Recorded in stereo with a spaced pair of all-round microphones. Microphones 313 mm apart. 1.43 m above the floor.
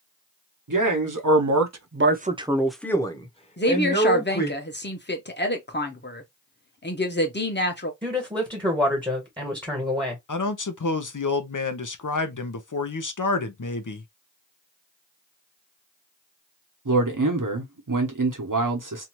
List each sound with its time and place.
0.7 s a man speaking: 80° right, 0.8 m; by 4.6 s 30° left (ahead or behind), 1.4 m
3.6 s a woman speaking: 35° left (ahead or behind), 0.8 m
8.0 s a woman speaking: 15° right (ahead or behind), 1.3 m
10.3 s a man speaking: 75° left (ahead or behind), 0.6 m
16.9 s a man speaking: 80° right, 0.8 m